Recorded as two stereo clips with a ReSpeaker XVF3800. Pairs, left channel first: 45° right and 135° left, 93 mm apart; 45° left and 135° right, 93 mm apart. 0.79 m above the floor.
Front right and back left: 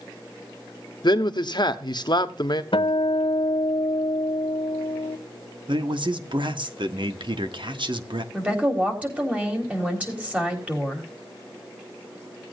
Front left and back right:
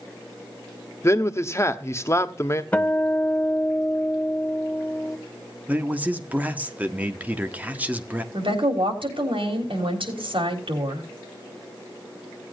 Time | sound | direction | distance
1.0 | a man speaking | 15° right | 1.2 m
2.7 | a guitar | 30° right | 1.5 m
5.7 | a man speaking | 155° left | 1.4 m
8.3 | a woman speaking | 150° right | 3.5 m